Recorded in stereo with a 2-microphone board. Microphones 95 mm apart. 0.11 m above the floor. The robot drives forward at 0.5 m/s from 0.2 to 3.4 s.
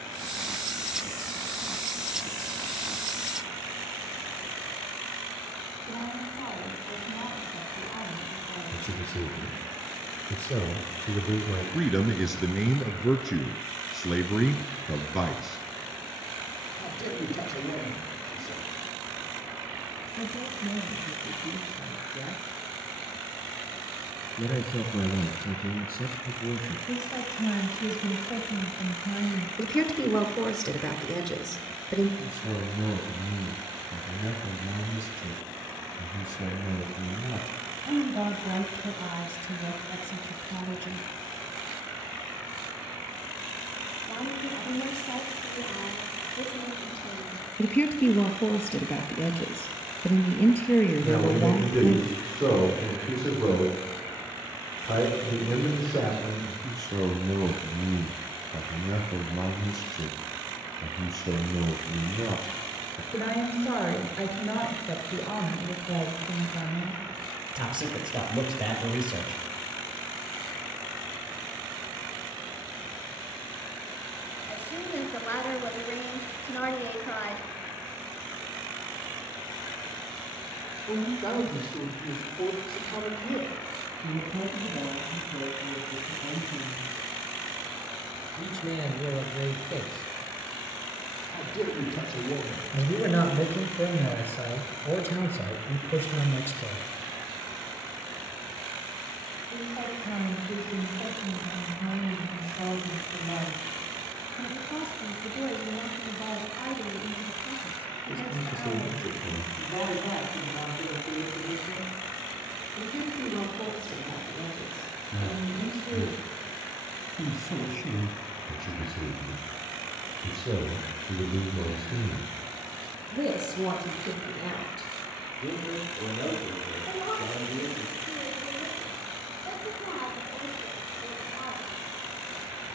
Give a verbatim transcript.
Dinosaurs was not just the end of birds. To the soldier. Itself, to the bourgeois. Freedom is the name of virtue, slavery of vice. How dare you touch a woman, she said. I don't know what it feels like, Jack. Yet I felt my life taking such proportion. Since that time, she has been fretting and crying. It appeared to be well forested about the edges, but in... Who shall know of me, that I have my blindness took, and who shall know of me not? And God wiped her eyes to look at such a prodigy. Winding ever more south through the aisles, at this moment we turned. It appeared to be well forested about the edges, but in the interior there now were long... introduced, so, in a piece of rope, tie it to the end of the sapling, and who shall know of me, that I have my blindness took, and who shall know of me not? But I am sorry, I cannot accept the honor, replied King Charming. Top secret stuff looks bad for research. As soon as the ladder was arranged, Thénardier cried, One thousand soldiers once upon a time. He had pointed the ball to the character of Mister Fontaine. Each man wore a gray kilt. How dare you touch a woman? As we were not looking for a mill site or town site, we pushed on next door. Since that time, she has been fretting and pining and starving for love. But at the crossroads, the boys were knocking the balls idly into the pockets against the owls. Very bad for the vampire to look at herself. It appeared to be well forested about the edges, but in the interior... He was so ashamed, answered the soldier. And so, to the bourgeois dame. This wanted picking out. Ginger or no ginger, it's gonna be easy. Here is a witness. Just as bad as Ulysses or Apollo.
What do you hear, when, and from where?
5.9 s a woman speaking: 60° left (ahead or behind), 2.5 m
8.7 s a man speaking: 20° left (ahead or behind), 1.1 m
11.7 s a man speaking: centre (ahead or behind), 1.1 m
16.8 s a man speaking: 35° left (ahead or behind), 3 m
20.2 s a woman speaking: 25° right (ahead or behind), 1.9 m
24.4 s a man speaking: 20° left (ahead or behind), 1.3 m
26.9 s a woman speaking: 30° left (ahead or behind), 1.4 m
29.6 s a woman speaking: 10° left (ahead or behind), 1.3 m
32.2 s a man speaking: 20° right (ahead or behind), 2.5 m
37.9 s a woman speaking: 30° right (ahead or behind), 1.9 m
44.1 s a woman speaking: 55° left (ahead or behind), 3 m
47.6 s a woman speaking: 20° left (ahead or behind), 1.6 m
51.0 s a man speaking: 5° left (ahead or behind), 5 m
56.6 s a man speaking: 45° right (ahead or behind), 3 m
63.1 s a woman speaking: 25° left (ahead or behind), 1.6 m
67.5 s a man speaking: 10° right (ahead or behind), 2.5 m
74.5 s a woman speaking: 20° left (ahead or behind), 1.1 m
80.9 s a man speaking: 55° left (ahead or behind), 4 m
84.0 s a woman speaking: 30° right (ahead or behind), 3 m
88.4 s a man speaking: 5° left (ahead or behind), 1.5 m
91.3 s a man speaking: 55° left (ahead or behind), 3.5 m
92.7 s a man speaking: 20° left (ahead or behind), 1.6 m
99.5 s a woman speaking: 15° left (ahead or behind), 6.5 m
104.4 s a woman speaking: 20° left (ahead or behind), 1.2 m
108.1 s a man speaking: 20° left (ahead or behind), 2.5 m
109.6 s a man speaking: 60° left (ahead or behind), 5 m
112.8 s a woman speaking: 5° left (ahead or behind), 3.5 m
115.1 s a man speaking: 30° left (ahead or behind), 1.7 m
118.5 s a man speaking: centre (ahead or behind), 1.7 m
123.1 s a woman speaking: 40° right (ahead or behind), 3.5 m
125.4 s a man speaking: 15° left (ahead or behind), 3 m
126.9 s a woman speaking: 45° left (ahead or behind), 3.5 m